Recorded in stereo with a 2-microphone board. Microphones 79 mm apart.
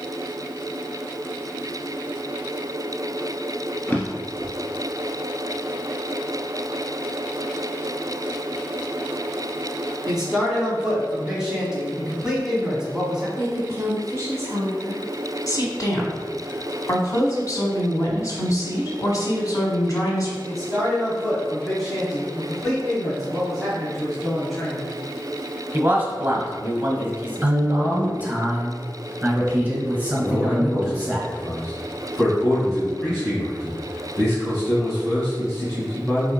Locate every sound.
3.9 s a drawer: 25° left (ahead or behind), 1.5 m
10.1 s a man speaking: 10° right (ahead or behind), 1.8 m
13.4 s a woman speaking: 40° right (ahead or behind), 1.3 m
15.5 s a woman speaking: 45° left (ahead or behind), 1.5 m
20.4 s a man speaking: 5° left (ahead or behind), 1.3 m
25.7 s a man speaking: 25° right (ahead or behind), 1.1 m
27.4 s a man speaking: 20° right (ahead or behind), 1.5 m
30.2 s a man speaking: 5° left (ahead or behind), 1.7 m